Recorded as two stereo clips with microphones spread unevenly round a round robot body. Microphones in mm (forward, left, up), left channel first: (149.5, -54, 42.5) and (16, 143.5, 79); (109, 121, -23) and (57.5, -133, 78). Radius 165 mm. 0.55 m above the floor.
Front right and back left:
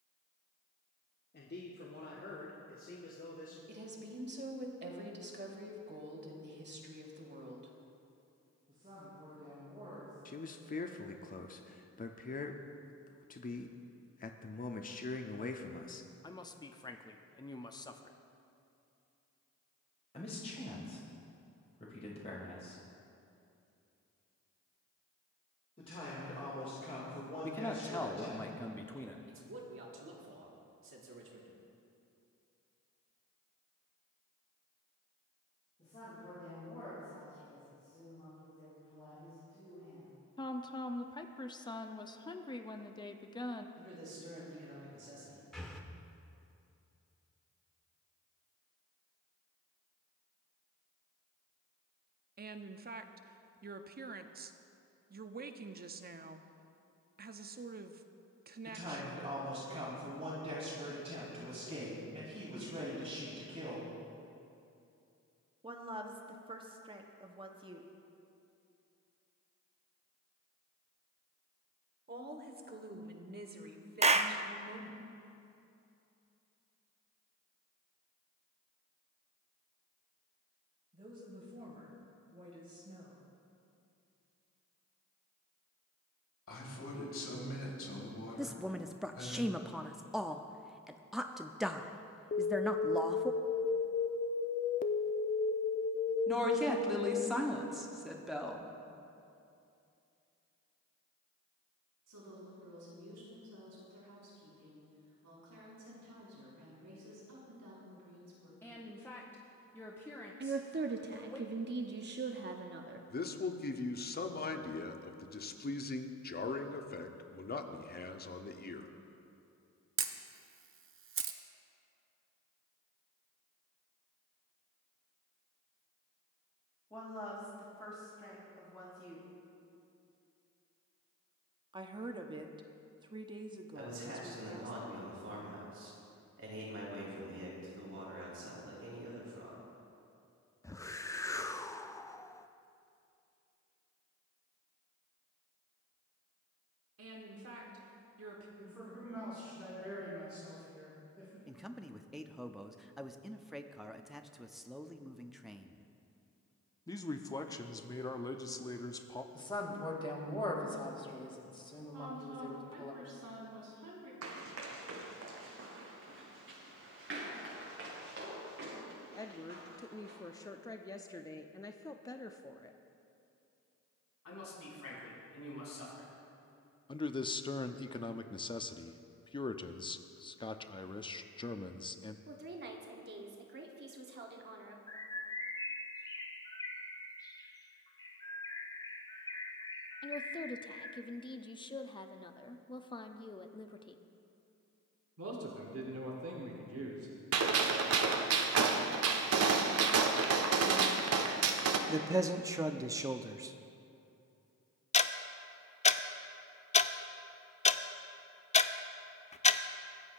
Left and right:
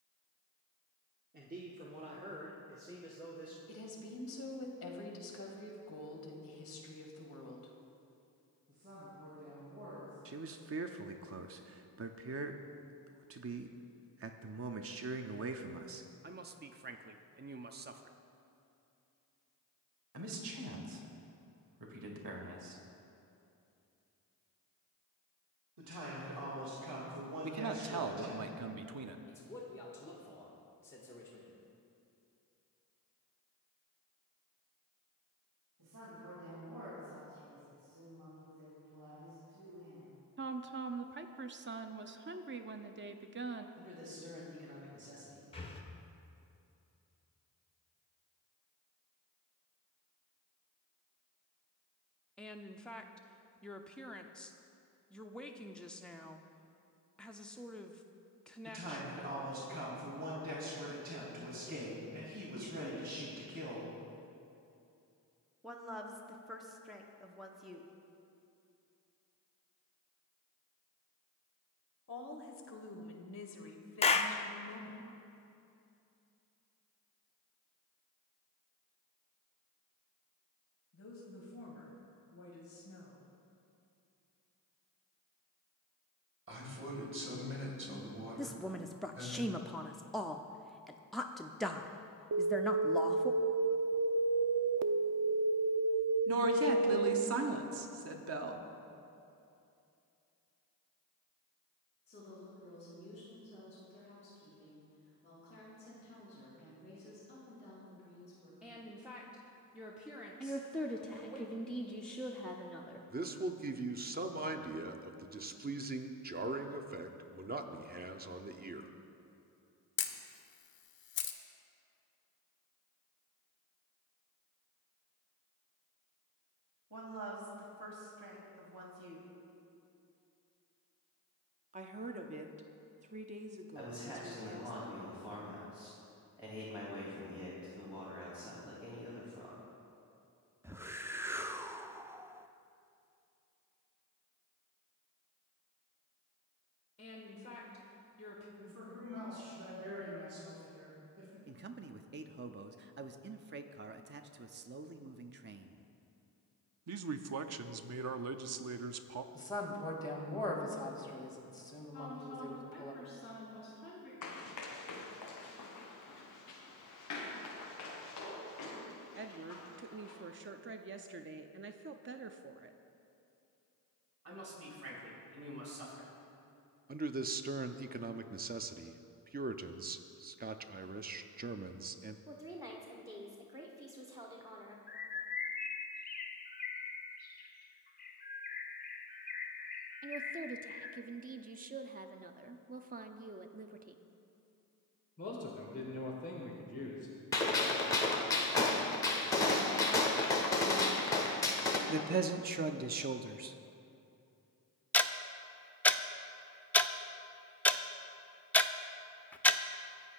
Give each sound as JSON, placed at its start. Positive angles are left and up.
{"t": 1.3, "sound": "a man speaking", "azimuth_deg": -40, "distance_m": 1.8}
{"t": 3.7, "sound": "a woman speaking", "azimuth_deg": 80, "distance_m": 3.0}
{"t": 8.7, "sound": "a woman speaking", "azimuth_deg": -170, "distance_m": 3.0}
{"t": 10.2, "sound": "a man speaking", "azimuth_deg": -65, "distance_m": 0.9}
{"t": 16.2, "sound": "a man speaking", "azimuth_deg": -50, "distance_m": 0.8}
{"t": 20.1, "sound": "a man speaking", "azimuth_deg": -120, "distance_m": 2.5}
{"t": 25.8, "sound": "a man speaking", "azimuth_deg": -115, "distance_m": 2.0}
{"t": 27.4, "sound": "a man speaking", "azimuth_deg": -125, "distance_m": 0.8}
{"t": 29.3, "sound": "a man speaking", "azimuth_deg": 140, "distance_m": 2.0}
{"t": 35.8, "sound": "a woman speaking", "azimuth_deg": -120, "distance_m": 5.5}
{"t": 40.4, "sound": "a woman speaking", "azimuth_deg": -65, "distance_m": 0.9}
{"t": 43.8, "sound": "a man speaking", "azimuth_deg": -175, "distance_m": 4.0}
{"t": 45.5, "sound": "breathing", "azimuth_deg": 25, "distance_m": 1.8}
{"t": 52.4, "sound": "a woman speaking", "azimuth_deg": 120, "distance_m": 0.8}
{"t": 58.6, "sound": "a man speaking", "azimuth_deg": -165, "distance_m": 3.5}
{"t": 65.6, "sound": "a woman speaking", "azimuth_deg": 75, "distance_m": 1.2}
{"t": 72.1, "sound": "a woman speaking", "azimuth_deg": 75, "distance_m": 1.9}
{"t": 74.0, "sound": "a clap", "azimuth_deg": 60, "distance_m": 0.8}
{"t": 80.9, "sound": "a woman speaking", "azimuth_deg": 70, "distance_m": 2.5}
{"t": 86.5, "sound": "a man speaking", "azimuth_deg": -55, "distance_m": 4.0}
{"t": 88.4, "sound": "a woman speaking", "azimuth_deg": 25, "distance_m": 0.7}
{"t": 92.3, "sound": "an alarm", "azimuth_deg": -85, "distance_m": 0.6}
{"t": 96.3, "sound": "a woman speaking", "azimuth_deg": -135, "distance_m": 1.2}
{"t": 102.1, "sound": "a woman speaking", "azimuth_deg": 145, "distance_m": 6.0}
{"t": 108.6, "sound": "a woman speaking", "azimuth_deg": 10, "distance_m": 1.5}
{"t": 110.4, "sound": "a woman speaking", "azimuth_deg": 135, "distance_m": 0.8}
{"t": 113.1, "sound": "a man speaking", "azimuth_deg": -40, "distance_m": 1.2}
{"t": 120.0, "sound": "a camera shutter", "azimuth_deg": 95, "distance_m": 1.0}
{"t": 126.9, "sound": "a woman speaking", "azimuth_deg": -130, "distance_m": 3.5}
{"t": 131.7, "sound": "a woman speaking", "azimuth_deg": -175, "distance_m": 0.8}
{"t": 133.8, "sound": "a man speaking", "azimuth_deg": 170, "distance_m": 3.5}
{"t": 140.6, "sound": "a whoosh", "azimuth_deg": 0, "distance_m": 0.7}
{"t": 147.0, "sound": "a woman speaking", "azimuth_deg": 125, "distance_m": 1.9}
{"t": 148.6, "sound": "a man speaking", "azimuth_deg": -145, "distance_m": 6.0}
{"t": 151.5, "sound": "a man speaking", "azimuth_deg": -120, "distance_m": 0.7}
{"t": 156.9, "sound": "a man speaking", "azimuth_deg": -110, "distance_m": 0.7}
{"t": 159.3, "sound": "a woman speaking", "azimuth_deg": 10, "distance_m": 3.0}
{"t": 161.9, "sound": "a woman speaking", "azimuth_deg": 145, "distance_m": 4.5}
{"t": 164.2, "sound": "running footsteps", "azimuth_deg": 115, "distance_m": 2.0}
{"t": 169.2, "sound": "a woman speaking", "azimuth_deg": -75, "distance_m": 0.7}
{"t": 174.2, "sound": "a man speaking", "azimuth_deg": -75, "distance_m": 5.5}
{"t": 176.9, "sound": "a man speaking", "azimuth_deg": -40, "distance_m": 0.7}
{"t": 182.3, "sound": "a woman speaking", "azimuth_deg": 165, "distance_m": 1.4}
{"t": 184.9, "sound": "a bird", "azimuth_deg": 20, "distance_m": 1.2}
{"t": 190.0, "sound": "a woman speaking", "azimuth_deg": -35, "distance_m": 0.9}
{"t": 195.2, "sound": "a man speaking", "azimuth_deg": 120, "distance_m": 1.8}
{"t": 197.3, "sound": "a gunshot", "azimuth_deg": 145, "distance_m": 1.0}
{"t": 201.9, "sound": "a man speaking", "azimuth_deg": -160, "distance_m": 0.6}
{"t": 204.9, "sound": "ticking", "azimuth_deg": 0, "distance_m": 0.7}